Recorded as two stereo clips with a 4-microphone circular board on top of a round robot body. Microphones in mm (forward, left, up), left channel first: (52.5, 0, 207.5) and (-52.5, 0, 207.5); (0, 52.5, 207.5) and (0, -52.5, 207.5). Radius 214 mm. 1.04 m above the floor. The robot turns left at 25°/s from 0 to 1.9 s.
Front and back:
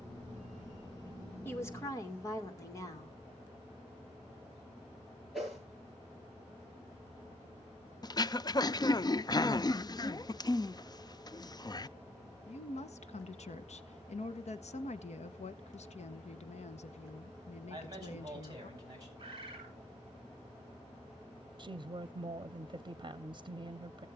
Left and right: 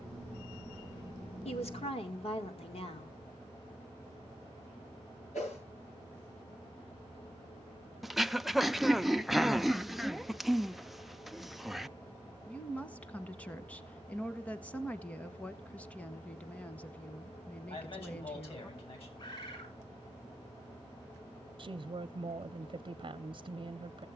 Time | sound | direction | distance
1.4 | a woman speaking | 70° left | 2.5 m
5.3 | a whoosh | 95° left | 8.5 m
8.0 | throat clearing | 5° right | 0.7 m
12.5 | a woman speaking | 10° left | 1.2 m
17.7 | a man speaking | 125° left | 8 m
19.2 | a bird | 135° left | 6 m
21.6 | a woman speaking | 130° right | 0.6 m